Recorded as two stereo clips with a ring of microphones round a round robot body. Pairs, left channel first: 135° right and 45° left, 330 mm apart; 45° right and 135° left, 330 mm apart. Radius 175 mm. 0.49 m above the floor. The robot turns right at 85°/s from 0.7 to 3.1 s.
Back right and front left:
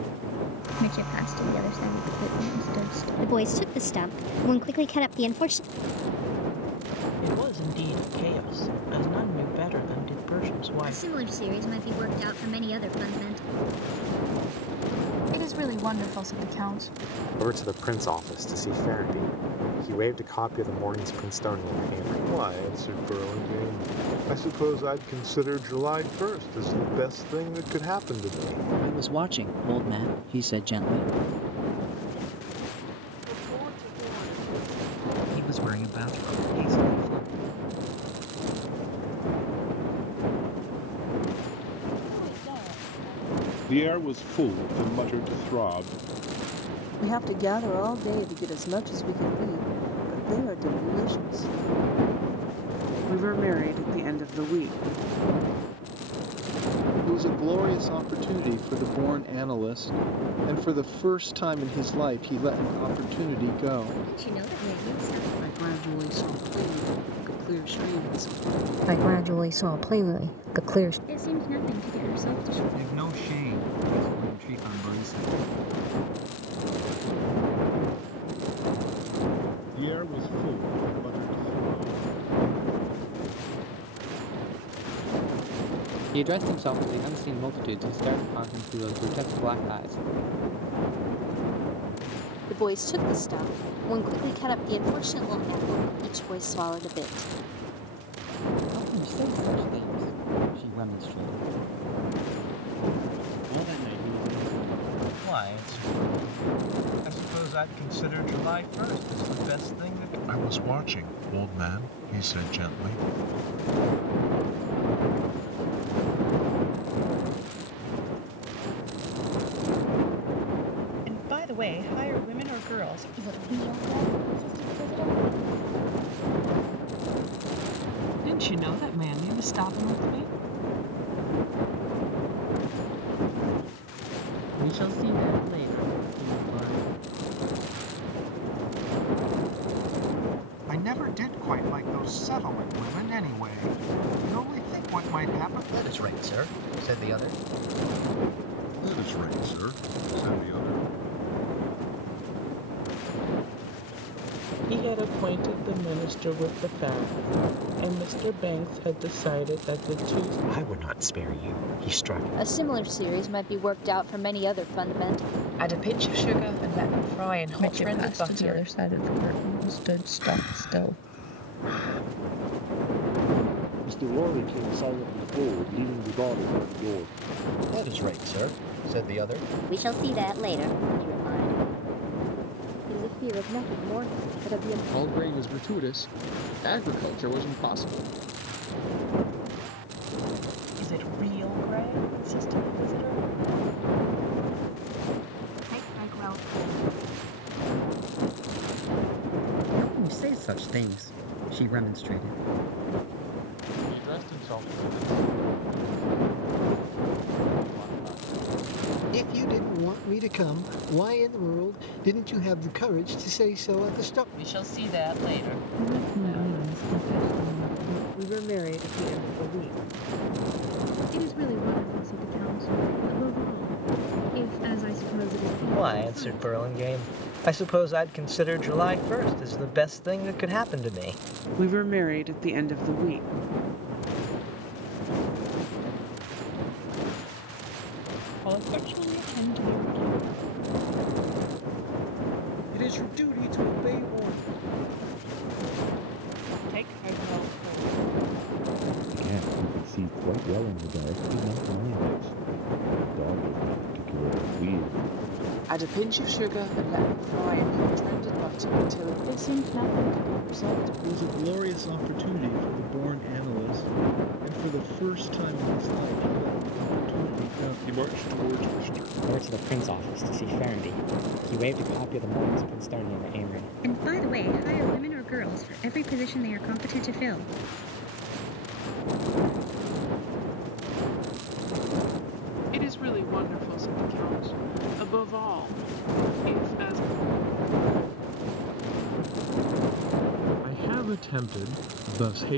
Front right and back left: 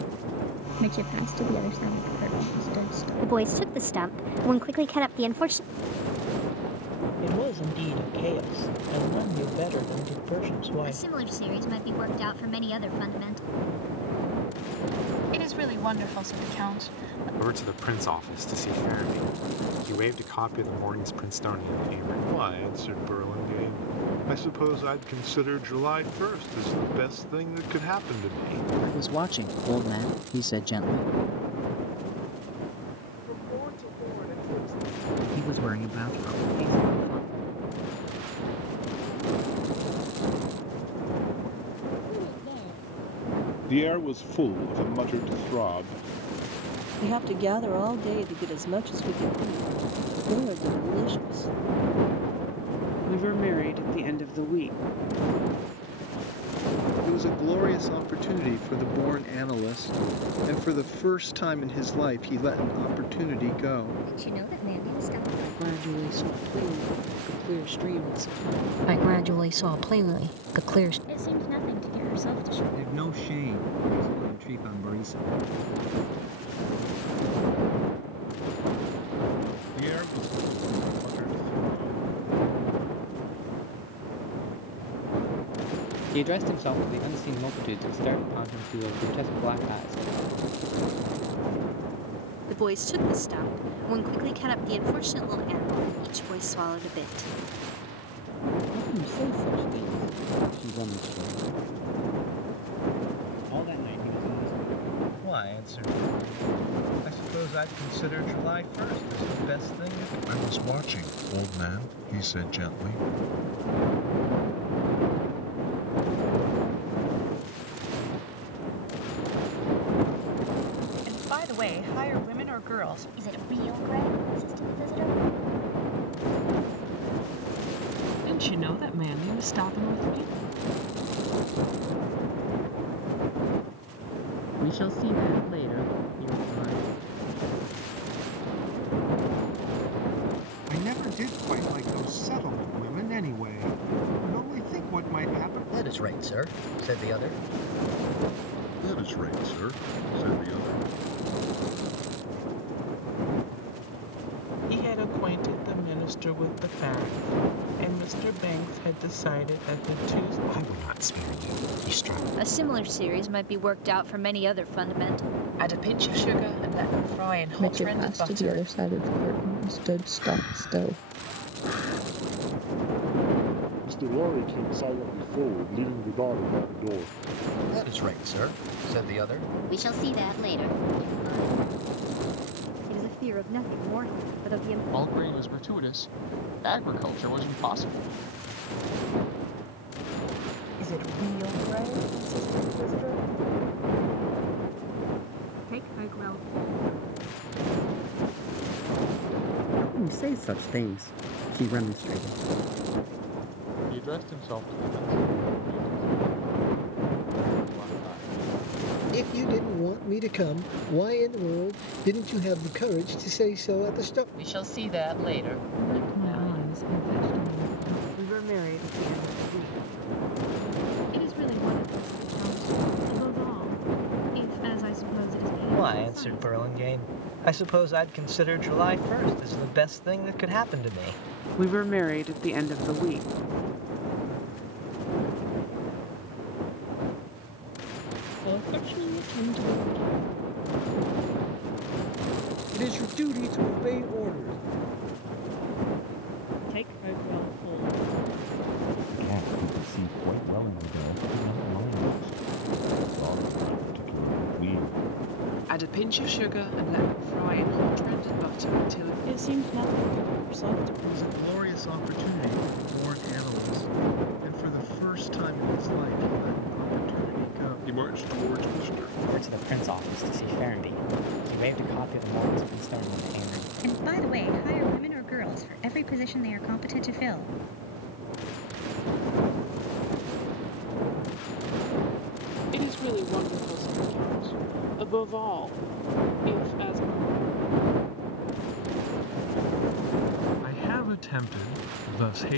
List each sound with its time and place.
0.8 s a woman speaking: 175° left; by 3.1 s 10° left
3.2 s a woman speaking: 150° right
7.2 s a woman speaking: 115° right
10.8 s a woman speaking: 15° right
15.3 s a woman speaking: 125° left
17.4 s a man speaking: 60° right
22.3 s a man speaking: 120° left
28.8 s a man speaking: 5° left
33.3 s a woman speaking: 5° left
35.3 s a man speaking: 130° right
42.1 s a woman speaking: 105° right
43.7 s a man speaking: 90° right
47.0 s a woman speaking: 170° left
53.1 s a woman speaking: 25° right
57.1 s a man speaking: 20° right
64.0 s a woman speaking: 85° right
65.4 s a woman speaking: 165° right
68.9 s a woman speaking: 125° left
71.1 s a woman speaking: 70° right
72.8 s a man speaking: 80° left
79.8 s a man speaking: 60° right
86.1 s a man speaking: 5° right
92.5 s a woman speaking: 155° left
98.7 s a man speaking: 25° left
103.5 s a man speaking: 5° right
105.2 s a man speaking: 100° right
110.3 s a man speaking: 10° left
121.1 s a woman speaking: 110° left
123.2 s a woman speaking: 120° left
128.2 s a woman speaking: 85° left
134.6 s a woman speaking: 5° left
140.7 s a man speaking: 70° left
145.7 s a man speaking: 5° left
148.8 s a man speaking: 95° right
154.7 s a woman speaking: 30° right
160.5 s a woman speaking: 45° right
162.4 s a woman speaking: 150° left
165.6 s a woman speaking: 140° left
167.6 s a woman speaking: 145° right
170.2 s breathing: 95° right
173.8 s a man speaking: 90° left
177.7 s a man speaking: 115° left
179.7 s a woman speaking: 35° right
182.9 s a woman speaking: 115° left
184.9 s a man speaking: 70° right
190.8 s a woman speaking: 50° left
195.7 s a woman speaking: 75° left
199.8 s a man speaking: 40° left
203.9 s a man speaking: 130° right
209.1 s a man speaking: 105° right
214.3 s a woman speaking: 135° right
215.8 s a woman speaking: 20° right
218.2 s a woman speaking: 160° left
221.1 s a woman speaking: 70° right
225.7 s a man speaking: 135° left
231.6 s a woman speaking: 35° left
238.4 s a woman speaking: 100° right
242.7 s a man speaking: 140° right
246.7 s a woman speaking: 5° left
249.1 s a man speaking: 15° right
255.7 s a woman speaking: 30° right
259.3 s a woman speaking: 165° left
261.0 s a man speaking: 25° right
267.9 s a man speaking: 10° right
269.3 s a man speaking: 65° right
273.8 s a woman speaking: 75° right
282.7 s a woman speaking: 115° right
290.6 s a man speaking: 30° right